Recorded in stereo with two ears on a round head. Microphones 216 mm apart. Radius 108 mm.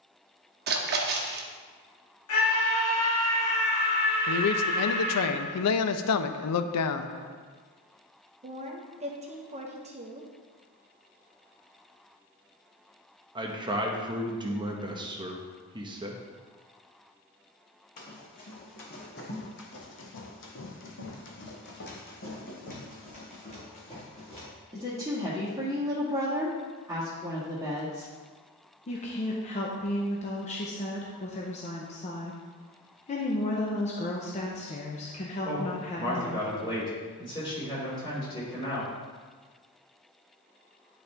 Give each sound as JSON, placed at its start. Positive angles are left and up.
{"t": 0.7, "sound": "a splash", "side_deg": -45, "distance_m": 0.8}
{"t": 2.3, "sound": "a scream", "side_deg": 65, "distance_m": 2.5}
{"t": 4.3, "sound": "a man speaking", "side_deg": 70, "distance_m": 0.5}
{"t": 8.4, "sound": "a woman speaking", "side_deg": -30, "distance_m": 0.9}
{"t": 13.3, "sound": "a man speaking", "side_deg": -20, "distance_m": 0.9}
{"t": 18.0, "sound": "running footsteps", "side_deg": 35, "distance_m": 2.5}
{"t": 24.7, "sound": "a woman speaking", "side_deg": -15, "distance_m": 1.5}
{"t": 28.9, "sound": "a woman speaking", "side_deg": 30, "distance_m": 0.8}
{"t": 35.5, "sound": "a man speaking", "side_deg": 20, "distance_m": 3.5}